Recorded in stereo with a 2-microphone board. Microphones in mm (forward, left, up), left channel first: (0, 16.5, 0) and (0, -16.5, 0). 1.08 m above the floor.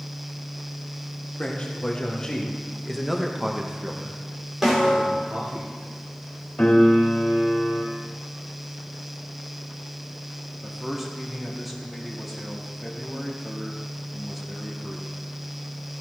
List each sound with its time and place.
1.4 s a man speaking: 35° left (ahead or behind), 1.9 m; by 5.6 s 70° right (ahead or behind), 1.9 m
4.6 s a snare drum: 15° right (ahead or behind), 3 m
6.6 s a piano: 40° left (ahead or behind), 1.9 m
10.6 s a man speaking: 5° right (ahead or behind), 1.7 m